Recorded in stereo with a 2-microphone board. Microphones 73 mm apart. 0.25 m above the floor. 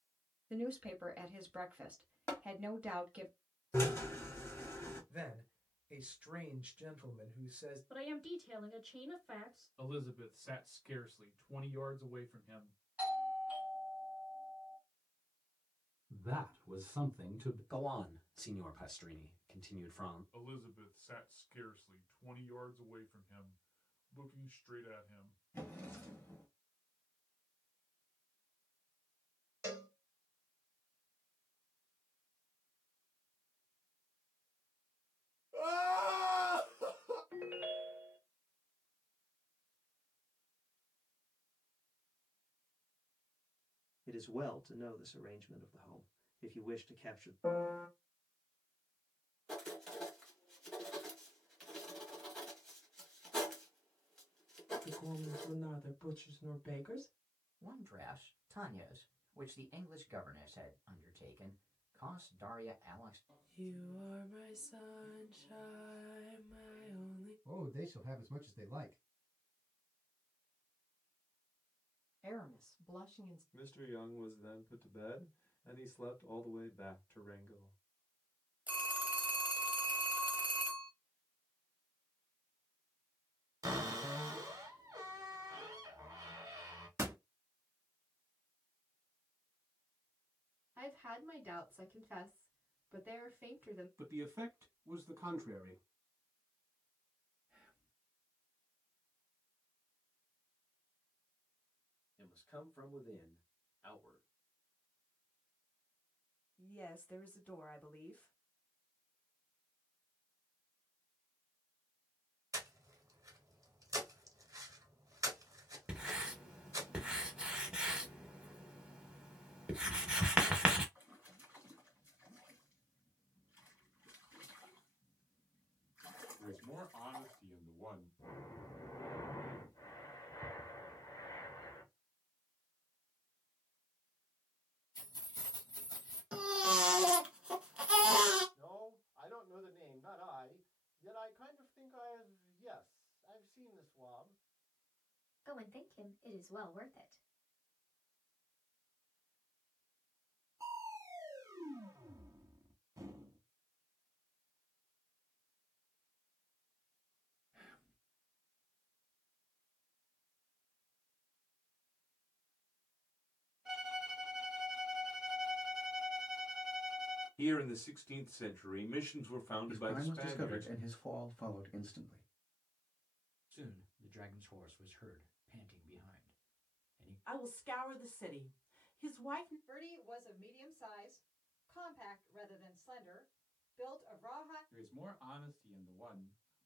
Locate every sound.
0.5 s a woman speaking: 20° right (ahead or behind), 1.0 m
2.3 s tapping: 30° left (ahead or behind), 1.1 m
3.7 s a drill: 35° left (ahead or behind), 1.7 m
5.1 s a man speaking: 20° right (ahead or behind), 1.1 m
7.9 s a woman speaking: 5° right (ahead or behind), 1.0 m
9.8 s a man speaking: centre (ahead or behind), 1.8 m
13.0 s a doorbell: 20° right (ahead or behind), 2.5 m
16.1 s a man speaking: 30° right (ahead or behind), 1.9 m
17.7 s a man speaking: 5° left (ahead or behind), 1.0 m
20.3 s a man speaking: 20° left (ahead or behind), 1.1 m
25.5 s a drawer: 30° left (ahead or behind), 1.8 m
29.6 s a cowbell: 40° right (ahead or behind), 1.3 m
35.5 s crying: 35° right (ahead or behind), 1.2 m
37.3 s a ringtone: 25° right (ahead or behind), 0.6 m
44.1 s a man speaking: 5° left (ahead or behind), 1.2 m
47.4 s a piano: 20° left (ahead or behind), 1.5 m
49.5 s writing: 5° left (ahead or behind), 1.4 m
54.7 s a woman speaking: 15° left (ahead or behind), 2 m
57.6 s a man speaking: 40° right (ahead or behind), 1.3 m
63.3 s singing: 10° right (ahead or behind), 1.5 m
67.5 s a man speaking: 35° right (ahead or behind), 1.5 m
72.2 s a woman speaking: 10° left (ahead or behind), 1.3 m
73.5 s a man speaking: 30° left (ahead or behind), 1.5 m
78.7 s a phone ringing: 20° right (ahead or behind), 0.7 m
83.6 s a cupboard door: 55° right (ahead or behind), 1.1 m
87.0 s a door slam: 40° right (ahead or behind), 1.5 m
90.8 s a woman speaking: 30° right (ahead or behind), 2.0 m
94.0 s a man speaking: 40° right (ahead or behind), 1.5 m
97.5 s whispering: 15° right (ahead or behind), 1.3 m
102.2 s a man speaking: 15° left (ahead or behind), 1.5 m
106.6 s a woman speaking: 20° left (ahead or behind), 1.0 m
112.5 s breathing: 50° right (ahead or behind), 1.1 m
115.9 s writing: 15° right (ahead or behind), 0.8 m
121.0 s a splash: 25° right (ahead or behind), 2.5 m
126.4 s a man speaking: 5° right (ahead or behind), 1.8 m
128.2 s breathing: 60° left (ahead or behind), 1.0 m
134.9 s keys jangling: 60° left (ahead or behind), 1.2 m
136.3 s a baby crying: 15° right (ahead or behind), 0.9 m
138.6 s a man speaking: 10° right (ahead or behind), 1.9 m
145.4 s a woman speaking: 30° left (ahead or behind), 1.6 m
150.6 s crushing: 50° right (ahead or behind), 0.6 m
157.5 s whispering: 10° right (ahead or behind), 1.0 m
163.7 s a violin: 5° right (ahead or behind), 2 m
167.4 s a man speaking: 35° left (ahead or behind), 1.1 m
169.7 s a man speaking: 15° left (ahead or behind), 1.2 m
173.5 s a man speaking: 25° right (ahead or behind), 1.2 m
177.3 s a woman speaking: 25° left (ahead or behind), 1.2 m
179.7 s a woman speaking: 20° left (ahead or behind), 2 m
184.7 s a man speaking: 5° right (ahead or behind), 1.5 m